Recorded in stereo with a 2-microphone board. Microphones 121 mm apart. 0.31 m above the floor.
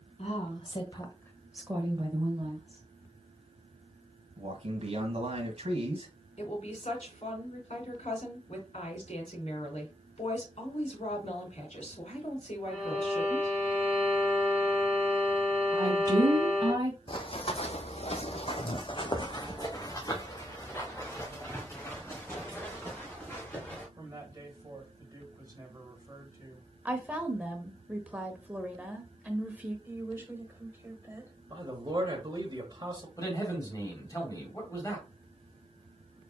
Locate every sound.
0.2 s a woman speaking: 65° left (ahead or behind), 2 m; by 2.8 s 55° right (ahead or behind), 2.5 m
4.4 s a man speaking: 60° right (ahead or behind), 1.8 m
6.4 s a woman speaking: 65° left (ahead or behind), 3 m
12.7 s a violin: 5° right (ahead or behind), 3 m
15.7 s a woman speaking: 35° right (ahead or behind), 1.9 m
17.1 s running footsteps: 45° left (ahead or behind), 0.8 m; by 23.9 s 15° left (ahead or behind), 3.5 m
24.0 s a man speaking: 25° right (ahead or behind), 1.3 m
26.9 s a woman speaking: 15° right (ahead or behind), 0.9 m
29.9 s a woman speaking: 20° right (ahead or behind), 1.3 m
31.5 s a man speaking: 35° right (ahead or behind), 1.2 m
33.2 s a man speaking: 30° left (ahead or behind), 2 m